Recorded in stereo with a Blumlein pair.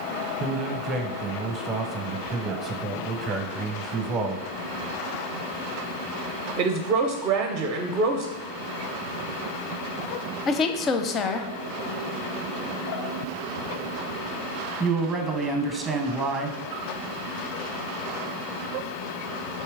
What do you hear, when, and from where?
0.4 s a man speaking: 25° right, 0.7 m
6.6 s a woman speaking: 40° right, 0.6 m
10.5 s a woman speaking: 25° left, 0.5 m
14.8 s a man speaking: 25° right, 0.8 m